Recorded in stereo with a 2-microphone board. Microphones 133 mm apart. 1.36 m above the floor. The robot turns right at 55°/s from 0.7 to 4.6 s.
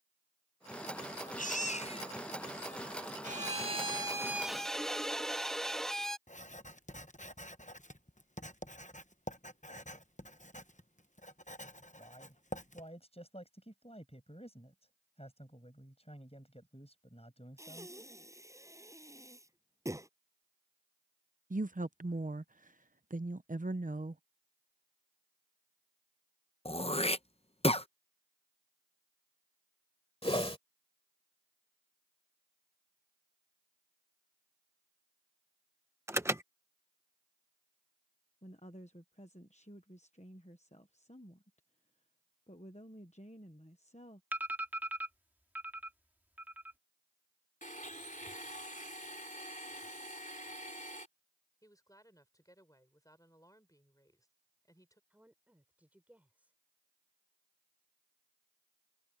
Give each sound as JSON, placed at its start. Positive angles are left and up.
{"t": 1.4, "sound": "a baby crying", "azimuth_deg": 100}
{"t": 3.2, "sound": "a violin", "azimuth_deg": -70}
{"t": 6.3, "sound": "writing", "side_deg": 65}
{"t": 12.0, "sound": "a man speaking", "side_deg": 50}
{"t": 17.6, "sound": "breathing", "side_deg": -25}
{"t": 21.5, "sound": "a woman speaking", "side_deg": -85}
{"t": 26.6, "sound": "throat clearing", "side_deg": 45}
{"t": 30.2, "sound": "a whoosh", "side_deg": 45}
{"t": 36.1, "sound": "an alarm", "side_deg": -20}
{"t": 38.4, "sound": "a woman speaking", "side_deg": 60}
{"t": 44.3, "sound": "an alarm", "side_deg": -15}
{"t": 47.6, "sound": "a blender", "side_deg": 75}
{"t": 51.6, "sound": "a woman speaking", "side_deg": 25}
{"t": 55.1, "sound": "a woman speaking", "side_deg": -10}